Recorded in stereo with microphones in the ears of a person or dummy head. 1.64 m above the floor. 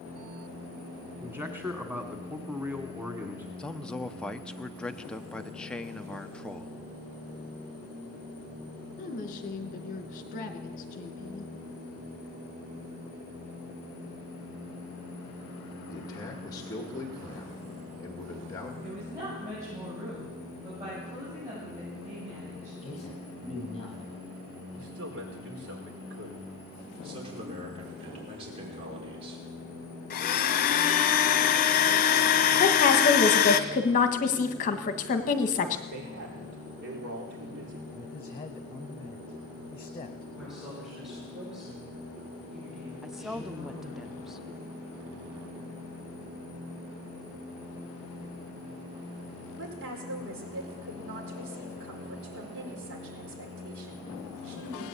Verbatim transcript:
Conjecture about the corporeal organs. Some zoophytes were dredged up by the chain of our troll. I'm ashamed of your extravagance, J P. The attack was skillfully planned and would undoubtedly... There was not much more room, but by closing up the lid, they managed. Jason knew nothing. He still meant to do something he could. The Central American and Mexican colonies. But as Elizabeth could not receive comfort from any such... They hadn't. They were all too busy. With his head on the bed, he stepped. My selfishness was... I seldom went to dinners. But as Elizabeth could not receive comfort from any such expectation, she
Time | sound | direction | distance
1.2 | a man speaking | 10° right (ahead or behind) | 1.7 m
3.6 | a man speaking | 5° left (ahead or behind) | 0.8 m
9.0 | a woman speaking | 40° left (ahead or behind) | 2 m
15.9 | a man speaking | 20° left (ahead or behind) | 2 m
18.8 | a woman speaking | 15° right (ahead or behind) | 7.5 m
22.8 | a man speaking | 30° left (ahead or behind) | 8.5 m
24.7 | a man speaking | 65° right (ahead or behind) | 4.5 m
27.0 | a man speaking | 30° right (ahead or behind) | 5 m
30.1 | a blender | 40° left (ahead or behind) | 0.7 m
32.6 | a woman speaking | 45° left (ahead or behind) | 1.5 m
35.9 | a man speaking | 60° right (ahead or behind) | 5 m
37.9 | a man speaking | 25° left (ahead or behind) | 0.8 m
40.4 | a woman speaking | centre (ahead or behind) | 5.5 m
43.0 | a woman speaking | 5° right (ahead or behind) | 0.5 m
49.6 | a woman speaking | 70° right (ahead or behind) | 4 m